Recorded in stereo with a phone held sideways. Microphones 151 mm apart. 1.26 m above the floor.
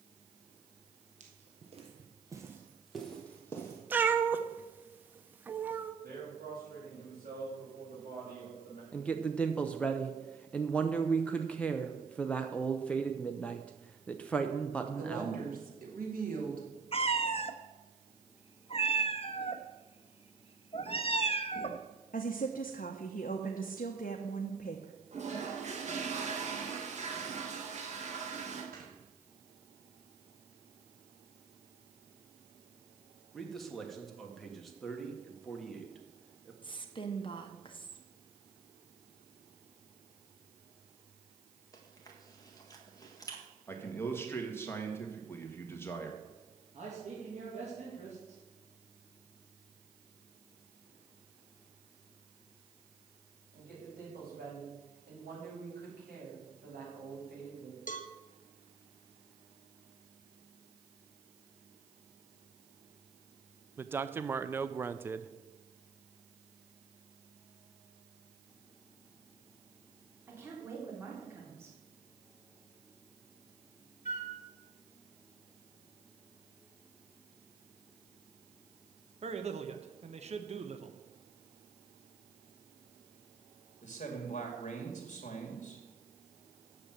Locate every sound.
1.2 s footsteps: 55° right (ahead or behind), 2 m; by 3.8 s 20° left (ahead or behind), 2.5 m
3.9 s a cat meowing: 10° right (ahead or behind), 0.6 m
6.0 s a man speaking: 85° right, 5.5 m
8.9 s a man speaking: 5° left (ahead or behind), 0.6 m
15.0 s a woman speaking: 65° right (ahead or behind), 2.5 m
16.9 s a cat meowing: 40° left (ahead or behind), 0.6 m
22.1 s a woman speaking: 65° left (ahead or behind), 0.9 m
25.1 s a toilet flushing: 50° right (ahead or behind), 2.0 m
28.7 s snoring: 75° right (ahead or behind), 3.5 m
33.3 s a man speaking: centre (ahead or behind), 1.7 m
36.6 s a woman speaking: 35° left (ahead or behind), 0.9 m
41.7 s chewing: 25° left (ahead or behind), 1.6 m
43.7 s a man speaking: 15° left (ahead or behind), 1.6 m
46.7 s a man speaking: 50° right (ahead or behind), 2 m
53.5 s a man speaking: 85° right, 5.5 m
57.9 s a cowbell: 60° left (ahead or behind), 0.7 m
63.8 s a man speaking: 15° right (ahead or behind), 0.5 m
70.3 s a woman speaking: 15° right (ahead or behind), 3 m
74.0 s a flute: 50° left (ahead or behind), 2.5 m
79.2 s a man speaking: 45° right (ahead or behind), 1.0 m
83.8 s a man speaking: 50° left (ahead or behind), 2.5 m